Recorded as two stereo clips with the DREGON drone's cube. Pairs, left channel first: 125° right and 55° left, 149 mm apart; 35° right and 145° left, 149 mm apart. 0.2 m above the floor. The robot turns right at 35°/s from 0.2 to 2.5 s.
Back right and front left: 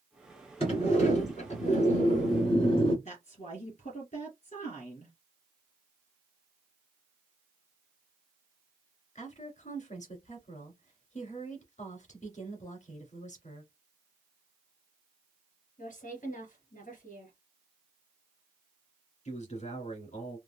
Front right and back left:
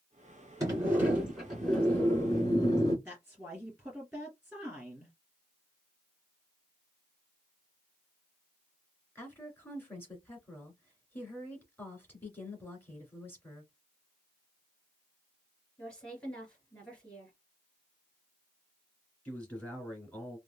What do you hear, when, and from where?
0.6 s a sliding door: 155° right, 2 m; by 3.0 s 90° right, 2 m
3.0 s a woman speaking: 130° right, 2 m
9.2 s a woman speaking: 110° right, 2.5 m
15.8 s a woman speaking: 120° right, 2 m
19.2 s a man speaking: 115° right, 2 m